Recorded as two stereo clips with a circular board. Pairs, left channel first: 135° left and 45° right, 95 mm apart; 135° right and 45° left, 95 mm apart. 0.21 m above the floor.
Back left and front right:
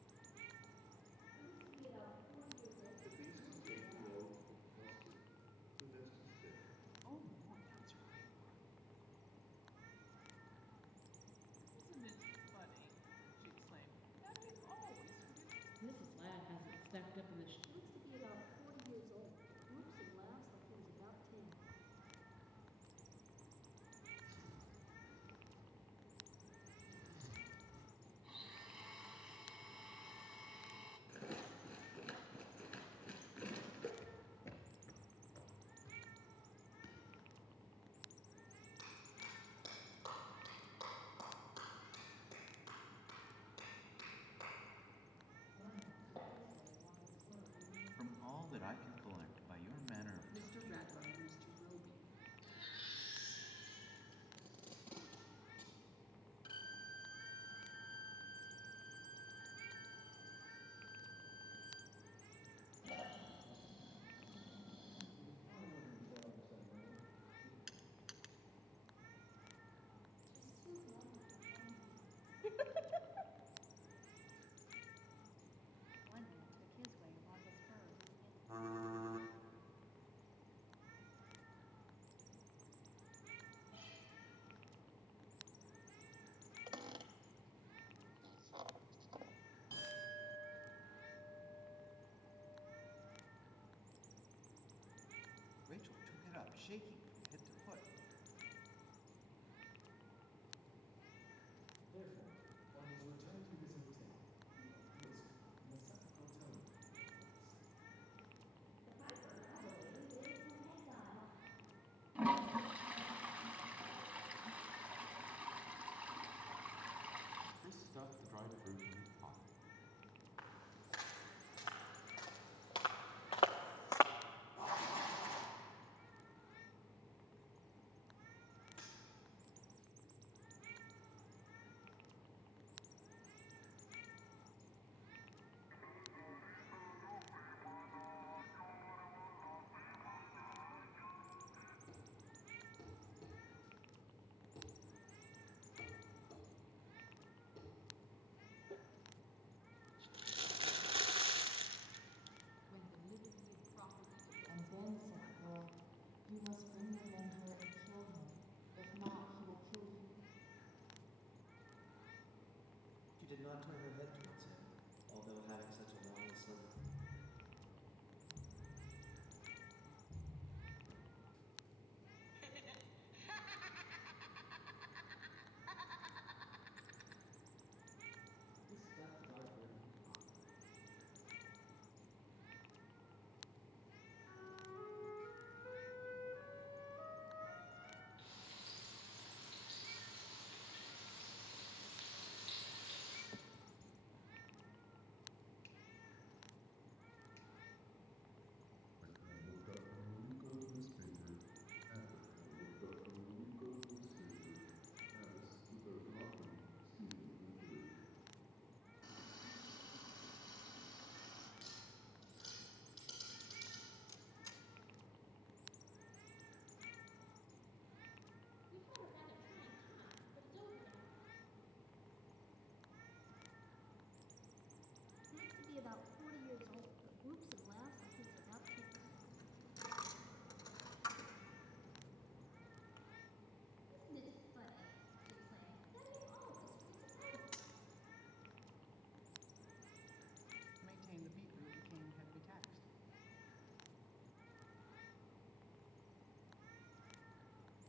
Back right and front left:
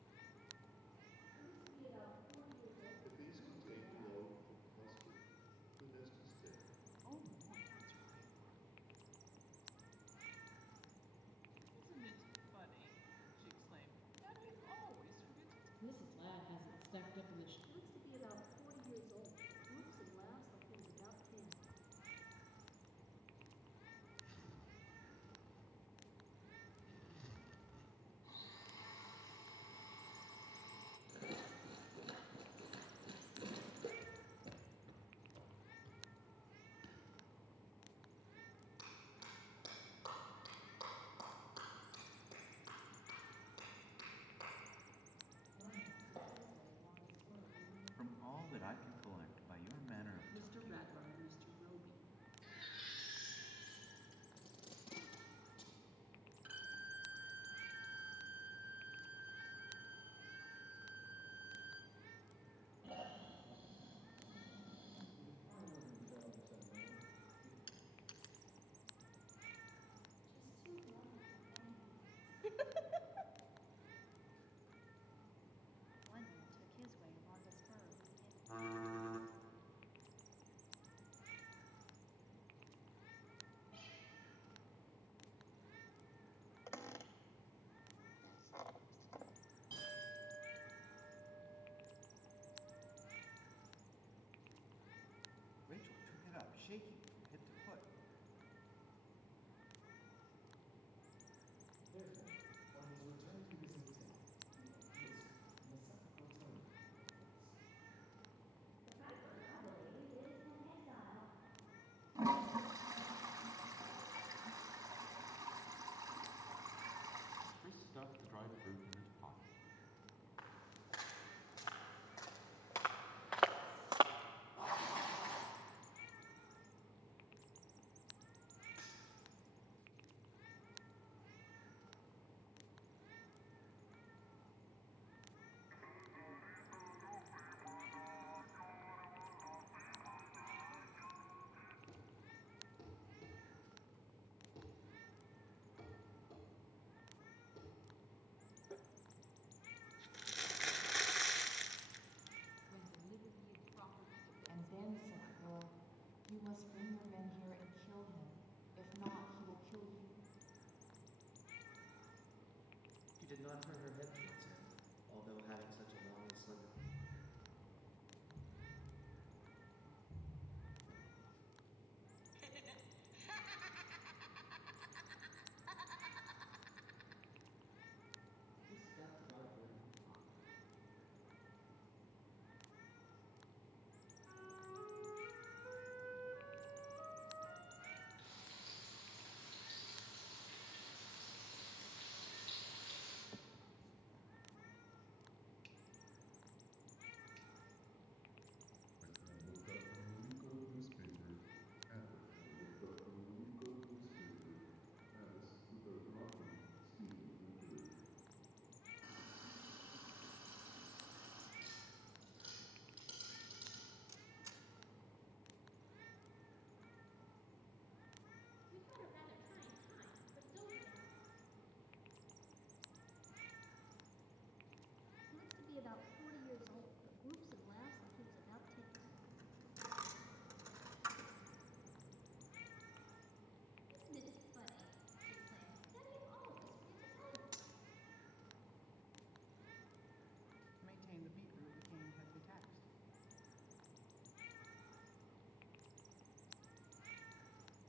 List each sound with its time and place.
1.4 s a woman speaking: 140° left, 6.5 m; by 4.0 s 160° left, 6.5 m
3.0 s a man speaking: 110° right, 2.5 m
7.0 s a woman speaking: 30° left, 1.0 m
11.7 s a woman speaking: 105° left, 1.0 m
15.8 s a woman speaking: 150° right, 3 m
17.7 s a woman speaking: 85° right, 1.6 m
21.6 s a zipper: 60° right, 1.1 m
28.2 s a blender: 125° right, 1.0 m
31.1 s a rattle: 65° left, 1.9 m
34.0 s footsteps: 75° left, 3 m; by 37.1 s 85° left, 4.5 m
38.8 s a clap: 175° right, 6.5 m
45.5 s a woman speaking: 115° left, 6.5 m
48.0 s a man speaking: 160° right, 1.1 m
50.3 s a woman speaking: 105° left, 2 m
52.4 s a baby crying: 130° left, 3.5 m
54.4 s tape being pulled: 155° right, 3 m
56.4 s a violin: 115° left, 1.0 m
62.8 s snoring: 115° left, 3 m
65.2 s a man speaking: 125° left, 3.5 m
67.7 s crushing: 130° right, 0.7 m
70.3 s a woman speaking: 165° right, 6.5 m
72.4 s a giggle: 140° left, 0.6 m
76.1 s a woman speaking: 70° right, 1.0 m
78.5 s typing on a keyboard: 70° right, 1.2 m
83.7 s a guitar: 150° left, 5 m
86.7 s a squeak: 75° right, 0.6 m
89.7 s a clink: 85° left, 4 m
95.7 s a man speaking: 130° right, 1.0 m
101.9 s a man speaking: 125° left, 7.5 m
108.9 s a woman speaking: 130° left, 5 m
112.2 s a toilet flushing: 25° left, 1.2 m
117.6 s a man speaking: 75° right, 1.3 m
120.4 s footsteps: straight behind, 4.5 m; by 124.1 s 65° left, 0.8 m
124.6 s writing: 150° left, 3.5 m
128.8 s a dropped coin: 110° left, 4 m
135.7 s singing: 140° left, 0.8 m
141.9 s a thud: 175° left, 6 m
148.7 s crumpling: 45° right, 0.7 m
152.7 s a woman speaking: 175° left, 2 m
154.5 s a woman speaking: 60° right, 1.7 m
159.0 s a drawer: 160° left, 1.4 m
163.2 s a man speaking: 155° left, 3 m
166.8 s an explosion: 135° right, 0.9 m
170.9 s a cupboard door: 160° right, 2 m
172.3 s laughter: 5° right, 1.1 m
178.7 s a man speaking: 90° left, 6.5 m
184.2 s a flute: 130° left, 2 m
188.2 s frying: 155° left, 6.5 m
193.3 s a finger snap: 135° left, 0.8 m
199.0 s a man speaking: 90° right, 2.5 m
202.1 s a man speaking: 160° left, 4.5 m
209.0 s a running tap: 105° left, 1.6 m
211.6 s tapping: 120° left, 5.5 m
214.1 s a camera shutter: 95° left, 0.9 m
218.7 s a woman speaking: 160° left, 4 m
225.3 s a woman speaking: 120° right, 1.7 m
228.9 s a dropped coin: 100° left, 0.8 m
233.9 s a woman speaking: 140° left, 2.5 m
237.5 s a dropped coin: 60° left, 0.7 m
240.8 s a man speaking: 105° right, 1.0 m